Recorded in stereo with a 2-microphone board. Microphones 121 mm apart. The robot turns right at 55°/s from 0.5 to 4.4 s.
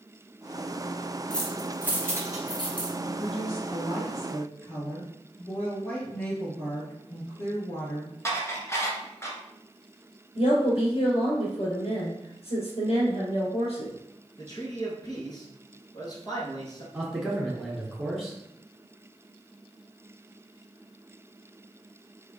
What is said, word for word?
Produce a light slate color. Boil white maple bark in clear water. The oak will be here long before the men, since the men have no horses. The Treaty of Peace was finally signed. Off the government land, of course.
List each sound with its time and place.
1.3 s keys jangling: 10° left (ahead or behind), 1.5 m; by 2.9 s 50° right (ahead or behind), 1.5 m
3.0 s a woman speaking: 45° right, 2.5 m; by 8.1 s 30° left, 2.5 m
8.2 s dishes clattering: 25° left (ahead or behind), 1.1 m
10.3 s a woman speaking: 65° left (ahead or behind), 2.5 m
14.4 s a man speaking: 40° left (ahead or behind), 1.6 m
16.9 s a man speaking: 5° right (ahead or behind), 1.5 m